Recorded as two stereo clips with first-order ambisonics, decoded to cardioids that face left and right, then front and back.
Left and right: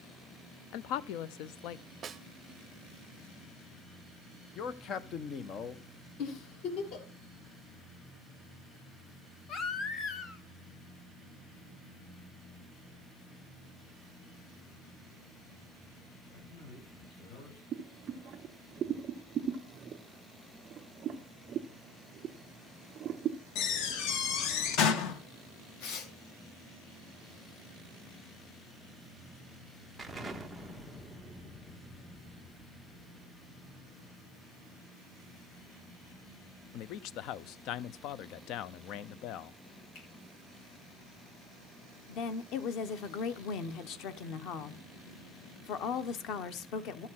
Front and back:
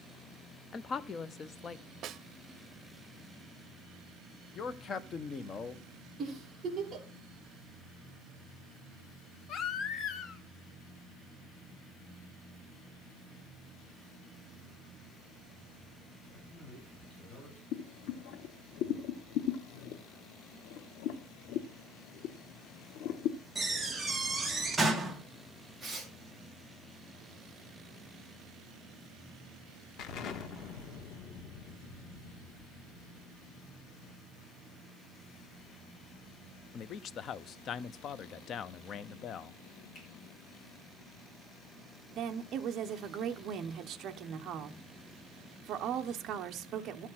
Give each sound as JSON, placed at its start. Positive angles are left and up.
{"t": 0.7, "sound": "a woman speaking", "azimuth_deg": 65, "distance_m": 0.6}
{"t": 2.0, "sound": "a snare drum", "azimuth_deg": -145, "distance_m": 0.5}
{"t": 4.5, "sound": "a man speaking", "azimuth_deg": 50, "distance_m": 0.8}
{"t": 6.2, "sound": "a giggle", "azimuth_deg": 110, "distance_m": 3.5}
{"t": 9.5, "sound": "a baby crying", "azimuth_deg": 45, "distance_m": 1.2}
{"t": 16.2, "sound": "a man speaking", "azimuth_deg": 45, "distance_m": 9.5}
{"t": 17.7, "sound": "boiling", "azimuth_deg": -30, "distance_m": 0.6}
{"t": 23.6, "sound": "a door slam", "azimuth_deg": 95, "distance_m": 1.6}
{"t": 25.8, "sound": "tearing paper", "azimuth_deg": 90, "distance_m": 3.5}
{"t": 30.0, "sound": "an explosion", "azimuth_deg": -5, "distance_m": 1.1}
{"t": 36.7, "sound": "a man speaking", "azimuth_deg": 55, "distance_m": 0.5}
{"t": 40.0, "sound": "a finger snap", "azimuth_deg": 60, "distance_m": 6.5}
{"t": 42.1, "sound": "a woman speaking", "azimuth_deg": 130, "distance_m": 1.1}